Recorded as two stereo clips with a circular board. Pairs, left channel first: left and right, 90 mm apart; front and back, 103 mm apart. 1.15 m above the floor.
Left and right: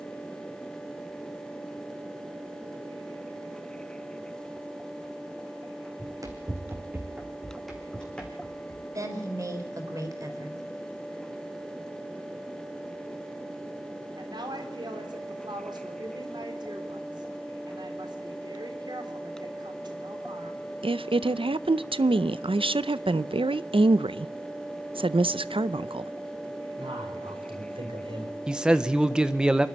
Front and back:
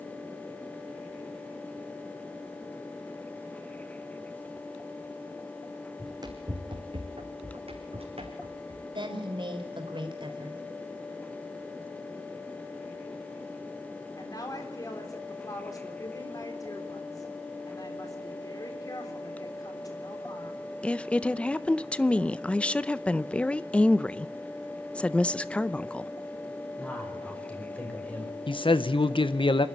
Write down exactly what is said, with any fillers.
Then he made a great effort. And now I feel as if the flowers were really my dear ones, and I must be very careful that they come to no harm. If it had happened to me, I should have been very angry, said Missus Carbuncle. He says he will give me a lemon.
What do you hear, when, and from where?
6.0 s running footsteps: 130° right, 3 m; by 8.8 s 155° left, 3.5 m
8.9 s a woman speaking: 140° right, 4 m
14.2 s a woman speaking: 55° right, 3.5 m
20.8 s a woman speaking: 80° right, 0.5 m
26.8 s a man speaking: 80° right, 5 m
28.5 s a man speaking: 10° right, 1.0 m